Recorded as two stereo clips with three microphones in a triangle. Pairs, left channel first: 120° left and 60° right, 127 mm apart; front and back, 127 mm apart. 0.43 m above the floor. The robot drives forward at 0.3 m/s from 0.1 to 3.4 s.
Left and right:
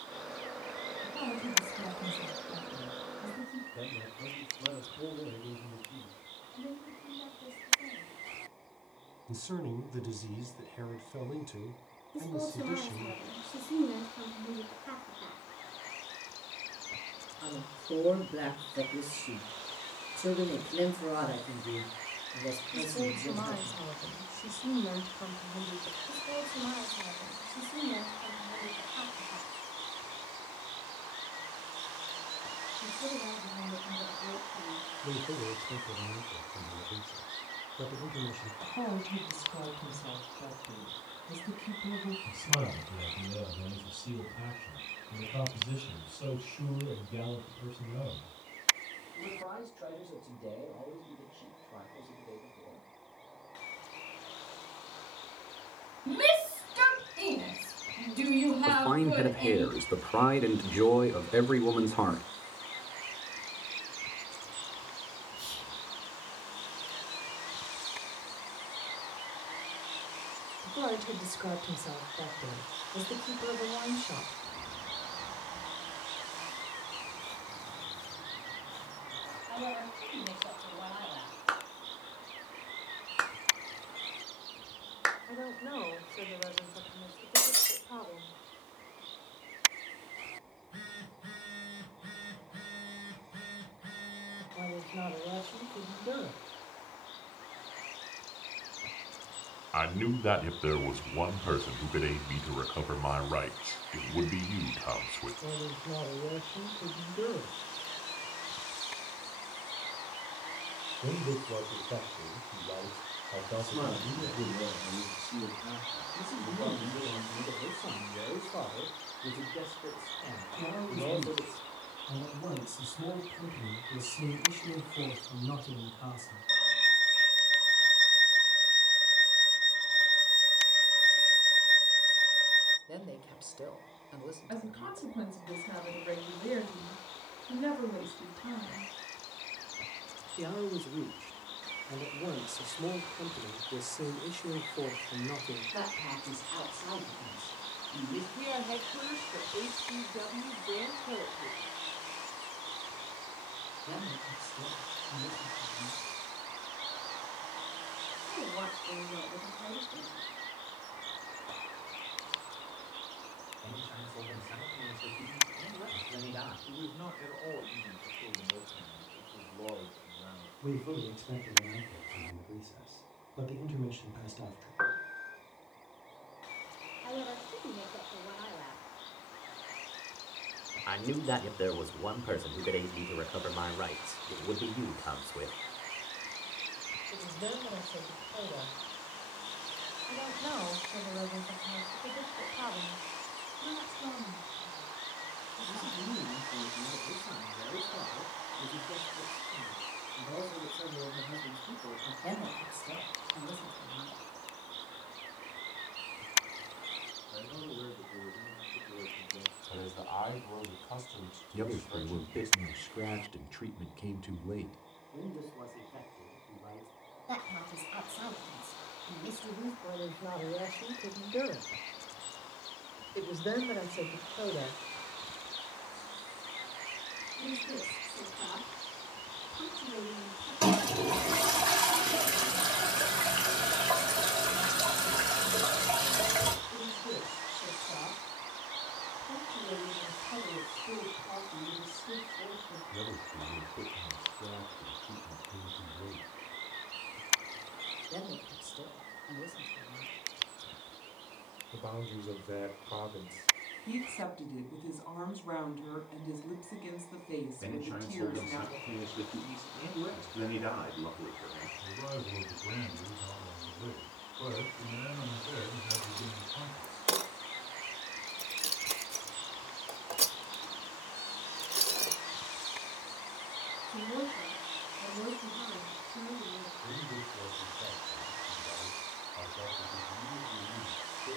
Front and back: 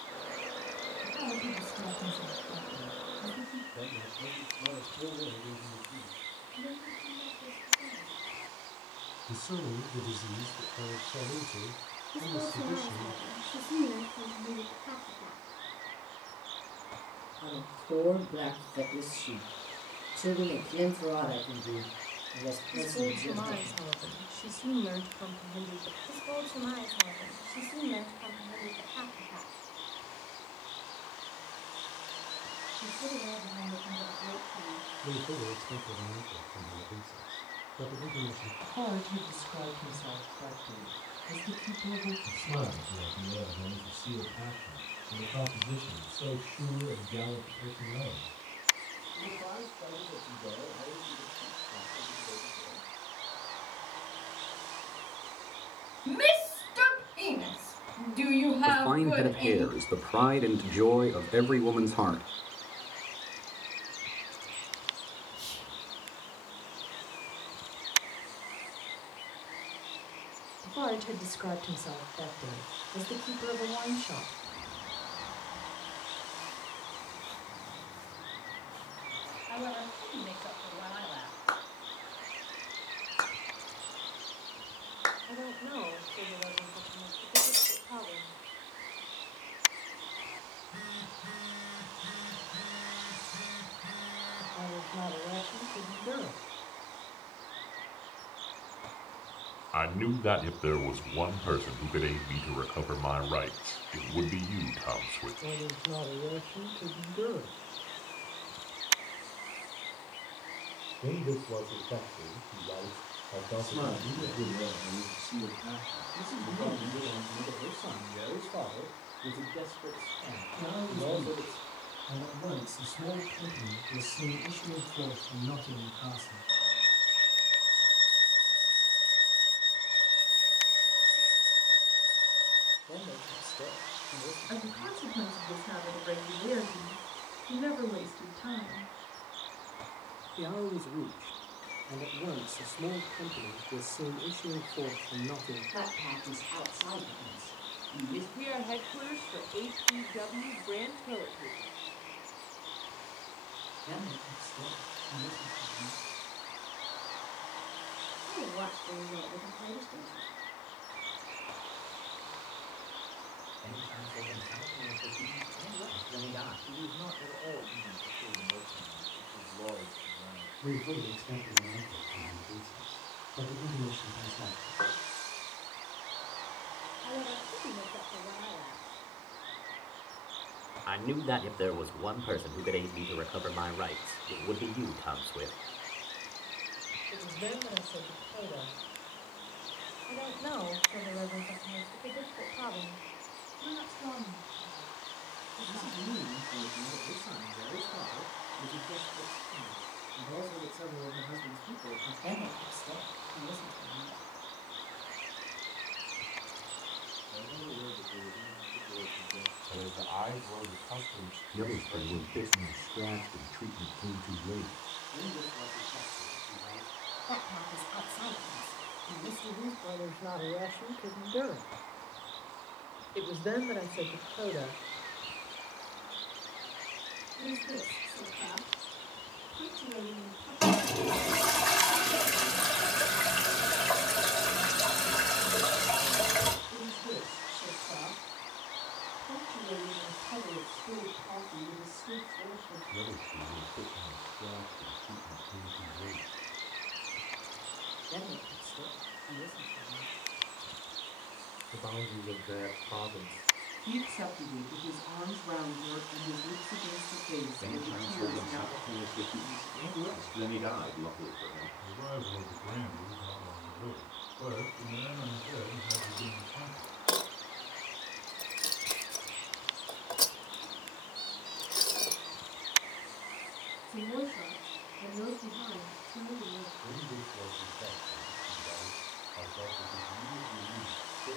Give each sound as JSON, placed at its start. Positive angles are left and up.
{"t": 1.0, "sound": "a woman speaking", "azimuth_deg": -170, "distance_m": 3.5}
{"t": 3.7, "sound": "a man speaking", "azimuth_deg": -105, "distance_m": 5.0}
{"t": 6.5, "sound": "a woman speaking", "azimuth_deg": -170, "distance_m": 2.5}
{"t": 9.3, "sound": "a man speaking", "azimuth_deg": -15, "distance_m": 1.2}
{"t": 12.1, "sound": "a woman speaking", "azimuth_deg": -150, "distance_m": 5.5}
{"t": 17.4, "sound": "a woman speaking", "azimuth_deg": -135, "distance_m": 5.0}
{"t": 22.7, "sound": "a woman speaking", "azimuth_deg": 100, "distance_m": 0.8}
{"t": 26.1, "sound": "a woman speaking", "azimuth_deg": -100, "distance_m": 1.9}
{"t": 32.8, "sound": "a woman speaking", "azimuth_deg": -140, "distance_m": 4.5}
{"t": 35.0, "sound": "a man speaking", "azimuth_deg": 0, "distance_m": 1.3}
{"t": 38.6, "sound": "a woman speaking", "azimuth_deg": 145, "distance_m": 2.5}
{"t": 42.2, "sound": "a man speaking", "azimuth_deg": -105, "distance_m": 7.0}
{"t": 49.1, "sound": "a man speaking", "azimuth_deg": -140, "distance_m": 3.5}
{"t": 56.1, "sound": "a shout", "azimuth_deg": -90, "distance_m": 3.0}
{"t": 58.7, "sound": "a man speaking", "azimuth_deg": 155, "distance_m": 0.7}
{"t": 65.4, "sound": "whispering", "azimuth_deg": -85, "distance_m": 3.0}
{"t": 70.6, "sound": "a woman speaking", "azimuth_deg": -80, "distance_m": 1.8}
{"t": 74.4, "sound": "footsteps", "azimuth_deg": -105, "distance_m": 6.5}
{"t": 79.5, "sound": "a woman speaking", "azimuth_deg": -90, "distance_m": 3.0}
{"t": 81.5, "sound": "a clap", "azimuth_deg": 20, "distance_m": 1.0}
{"t": 85.3, "sound": "a woman speaking", "azimuth_deg": 175, "distance_m": 1.4}
{"t": 87.3, "sound": "breaking glass", "azimuth_deg": -165, "distance_m": 4.5}
{"t": 90.4, "sound": "a phone buzzing", "azimuth_deg": -105, "distance_m": 5.5}
{"t": 94.5, "sound": "a man speaking", "azimuth_deg": -80, "distance_m": 1.7}
{"t": 99.7, "sound": "a man speaking", "azimuth_deg": 60, "distance_m": 0.8}
{"t": 105.4, "sound": "a man speaking", "azimuth_deg": 130, "distance_m": 0.8}
{"t": 111.0, "sound": "a man speaking", "azimuth_deg": -55, "distance_m": 2.0}
{"t": 113.5, "sound": "a man speaking", "azimuth_deg": -115, "distance_m": 5.5}
{"t": 116.2, "sound": "a man speaking", "azimuth_deg": -175, "distance_m": 1.5}
{"t": 120.6, "sound": "a man speaking", "azimuth_deg": -170, "distance_m": 4.0}
{"t": 126.5, "sound": "a violin", "azimuth_deg": 20, "distance_m": 0.5}
{"t": 132.9, "sound": "a woman speaking", "azimuth_deg": -35, "distance_m": 1.0}
{"t": 134.5, "sound": "a woman speaking", "azimuth_deg": -95, "distance_m": 5.0}
{"t": 140.4, "sound": "a man speaking", "azimuth_deg": -145, "distance_m": 0.8}
{"t": 145.7, "sound": "a woman speaking", "azimuth_deg": -105, "distance_m": 5.0}
{"t": 148.3, "sound": "a woman speaking", "azimuth_deg": -70, "distance_m": 1.0}
{"t": 153.9, "sound": "a woman speaking", "azimuth_deg": -80, "distance_m": 3.0}
{"t": 158.3, "sound": "a woman speaking", "azimuth_deg": -160, "distance_m": 4.0}
{"t": 163.6, "sound": "a man speaking", "azimuth_deg": -115, "distance_m": 1.9}
{"t": 166.7, "sound": "a man speaking", "azimuth_deg": -135, "distance_m": 1.2}
{"t": 170.6, "sound": "a man speaking", "azimuth_deg": -80, "distance_m": 3.0}
{"t": 174.8, "sound": "a piano", "azimuth_deg": 5, "distance_m": 1.0}
{"t": 177.0, "sound": "a woman speaking", "azimuth_deg": -170, "distance_m": 1.0}
{"t": 180.9, "sound": "a man speaking", "azimuth_deg": 135, "distance_m": 0.8}
{"t": 187.1, "sound": "a woman speaking", "azimuth_deg": -55, "distance_m": 2.0}
{"t": 190.1, "sound": "a woman speaking", "azimuth_deg": -35, "distance_m": 1.5}
{"t": 193.6, "sound": "a woman speaking", "azimuth_deg": -125, "distance_m": 3.0}
{"t": 195.7, "sound": "a man speaking", "azimuth_deg": -115, "distance_m": 4.5}
{"t": 202.2, "sound": "a woman speaking", "azimuth_deg": -170, "distance_m": 2.0}
{"t": 207.3, "sound": "a man speaking", "azimuth_deg": -140, "distance_m": 5.0}
{"t": 209.7, "sound": "a man speaking", "azimuth_deg": 155, "distance_m": 3.0}
{"t": 211.5, "sound": "a man speaking", "azimuth_deg": -145, "distance_m": 1.2}
{"t": 215.1, "sound": "a man speaking", "azimuth_deg": -90, "distance_m": 3.5}
{"t": 217.3, "sound": "a woman speaking", "azimuth_deg": -40, "distance_m": 2.0}
{"t": 219.8, "sound": "a man speaking", "azimuth_deg": 130, "distance_m": 0.8}
{"t": 223.2, "sound": "a woman speaking", "azimuth_deg": 120, "distance_m": 0.8}
{"t": 227.4, "sound": "a woman speaking", "azimuth_deg": -160, "distance_m": 4.5}
{"t": 230.6, "sound": "a toilet flushing", "azimuth_deg": -90, "distance_m": 2.0}
{"t": 236.7, "sound": "a woman speaking", "azimuth_deg": 180, "distance_m": 2.0}
{"t": 242.9, "sound": "a man speaking", "azimuth_deg": 180, "distance_m": 1.1}
{"t": 248.1, "sound": "a woman speaking", "azimuth_deg": -75, "distance_m": 1.7}
{"t": 251.7, "sound": "a man speaking", "azimuth_deg": -70, "distance_m": 1.9}
{"t": 253.9, "sound": "a woman speaking", "azimuth_deg": -165, "distance_m": 3.5}
{"t": 257.6, "sound": "a man speaking", "azimuth_deg": -120, "distance_m": 4.5}
{"t": 261.8, "sound": "a man speaking", "azimuth_deg": -155, "distance_m": 5.0}
{"t": 265.9, "sound": "a dropped coin", "azimuth_deg": -50, "distance_m": 0.7}
{"t": 271.1, "sound": "a squeak", "azimuth_deg": -125, "distance_m": 1.5}
{"t": 273.9, "sound": "a woman speaking", "azimuth_deg": -110, "distance_m": 4.0}
{"t": 276.8, "sound": "a man speaking", "azimuth_deg": -115, "distance_m": 2.0}